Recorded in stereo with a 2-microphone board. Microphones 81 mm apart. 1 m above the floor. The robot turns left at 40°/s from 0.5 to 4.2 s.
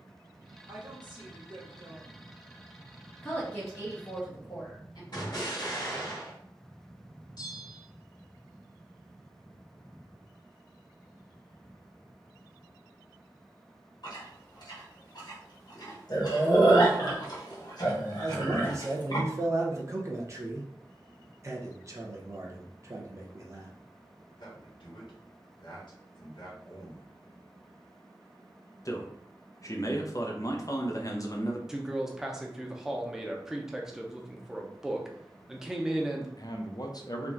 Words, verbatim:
I don't see the good of doing. Cullet gives eighty-four to the quarter. And as the man said, when you fell out of the coconut tree, added Charlie Martin, trying to make me laugh. That would do it. That and that only. Still, she may have thought it might fall into the hands of another. Two girls passing through the hall made a pretext of looking for a book, and came in and... And what's every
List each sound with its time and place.
0.7 s a woman speaking: 55° right, 1.1 m; by 2.3 s 120° right, 1.1 m
3.2 s a woman speaking: 15° left (ahead or behind), 1.1 m; by 5.0 s 55° left (ahead or behind), 1.1 m
5.1 s an explosion: 60° left (ahead or behind), 1.8 m
7.4 s a bell: 55° left (ahead or behind), 1.1 m
14.0 s chewing: 55° left (ahead or behind), 1.0 m
18.2 s a man speaking: 35° right (ahead or behind), 0.7 m
24.4 s a man speaking: 70° left (ahead or behind), 1.6 m
28.9 s a man speaking: 45° left (ahead or behind), 0.6 m
31.7 s a man speaking: 5° right (ahead or behind), 0.6 m
36.4 s a man speaking: 55° left (ahead or behind), 0.5 m